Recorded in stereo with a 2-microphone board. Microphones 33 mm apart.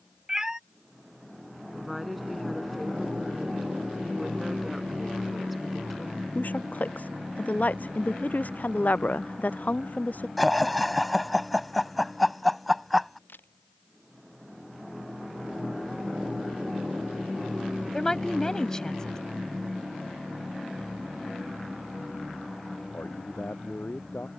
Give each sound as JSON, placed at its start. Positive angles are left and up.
{"t": 0.3, "sound": "a cat meowing", "side_deg": -15}
{"t": 1.7, "sound": "a woman speaking", "side_deg": -5}
{"t": 6.3, "sound": "a woman speaking", "side_deg": 50}
{"t": 10.4, "sound": "laughter", "side_deg": 5}
{"t": 13.3, "sound": "a camera shutter", "side_deg": 85}
{"t": 17.9, "sound": "a woman speaking", "side_deg": 20}
{"t": 22.9, "sound": "a man speaking", "side_deg": 80}